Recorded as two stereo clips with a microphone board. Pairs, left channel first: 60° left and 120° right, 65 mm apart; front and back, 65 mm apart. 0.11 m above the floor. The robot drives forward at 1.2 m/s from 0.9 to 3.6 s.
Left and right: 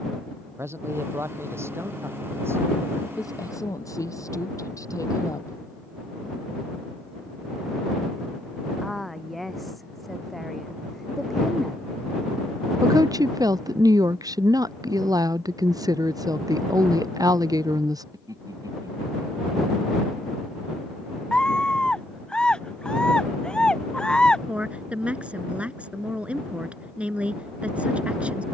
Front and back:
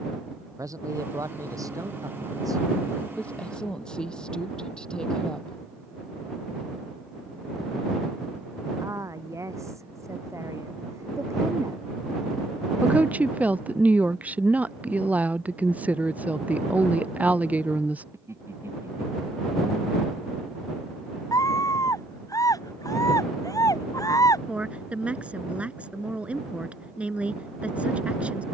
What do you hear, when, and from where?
0.6 s a man speaking: 165° right; by 3.1 s 170° right
3.2 s a woman speaking: 70° left; by 5.6 s 75° left
8.8 s a woman speaking: 150° left
12.8 s a woman speaking: 115° right
18.1 s laughter: 135° right
21.3 s a scream: 15° right
24.5 s a woman speaking: 150° right